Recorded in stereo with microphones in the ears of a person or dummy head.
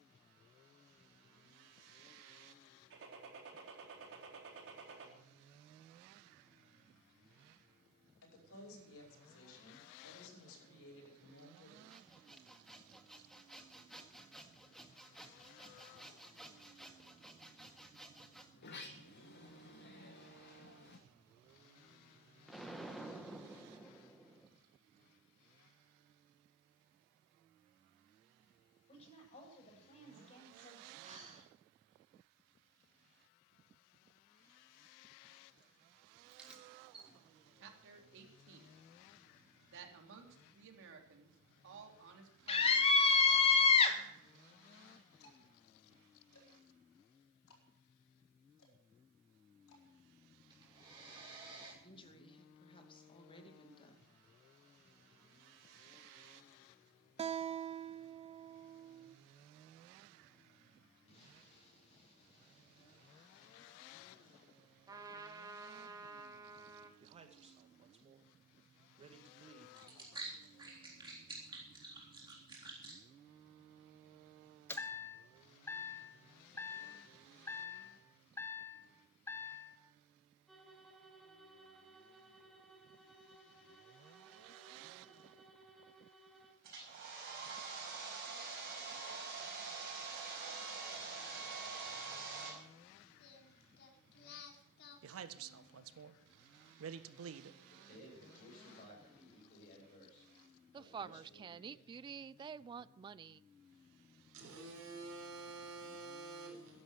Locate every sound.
2.9 s a gunshot: 70° right (ahead or behind), 4 m
8.2 s a woman speaking: 75° left (ahead or behind), 5 m
11.9 s sawing: centre (ahead or behind), 1.8 m
18.5 s a sliding door: 60° left (ahead or behind), 1.5 m
22.5 s an explosion: centre (ahead or behind), 1.4 m
28.9 s a woman speaking: 30° left (ahead or behind), 8 m
31.0 s breathing: 40° right (ahead or behind), 2 m
36.2 s keys jangling: 5° right (ahead or behind), 3 m
37.6 s a man speaking: 70° right (ahead or behind), 3.5 m
42.5 s a scream: 30° left (ahead or behind), 1.6 m
45.2 s ticking: 70° left (ahead or behind), 5 m
50.5 s a hair dryer: 25° right (ahead or behind), 5 m
51.8 s a woman speaking: 25° left (ahead or behind), 2 m
57.2 s a guitar: 30° right (ahead or behind), 0.5 m
61.1 s an explosion: 35° left (ahead or behind), 6.5 m
64.9 s a trumpet: 20° right (ahead or behind), 1.3 m
67.0 s a man speaking: 35° right (ahead or behind), 1.9 m
69.8 s chewing: 25° right (ahead or behind), 3.5 m
74.7 s a chime: 10° left (ahead or behind), 1.1 m
80.5 s a violin: centre (ahead or behind), 2.5 m
86.6 s a hair dryer: 55° right (ahead or behind), 5.5 m
93.2 s singing: 55° left (ahead or behind), 2 m
95.0 s a man speaking: 80° right, 1.5 m
97.6 s a man speaking: 40° left (ahead or behind), 7 m
100.7 s a woman speaking: 25° right (ahead or behind), 0.5 m
104.3 s a phone buzzing: 80° right, 4 m